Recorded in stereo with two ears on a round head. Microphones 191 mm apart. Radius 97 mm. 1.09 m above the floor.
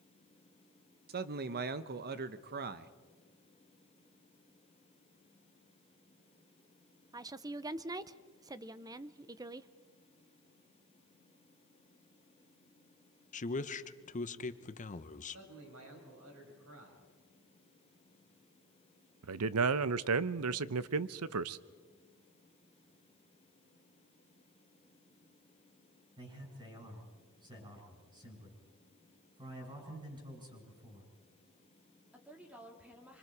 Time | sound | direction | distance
1.1 | a man speaking | 50° right (ahead or behind) | 0.9 m
7.1 | a woman speaking | 15° right (ahead or behind) | 0.6 m
13.3 | a man speaking | 40° left (ahead or behind) | 0.9 m
15.3 | a man speaking | 75° right (ahead or behind) | 5.5 m
19.2 | a man speaking | 80° right | 0.7 m
26.2 | a man speaking | 25° right (ahead or behind) | 6.5 m
32.1 | a woman speaking | 5° right (ahead or behind) | 2.5 m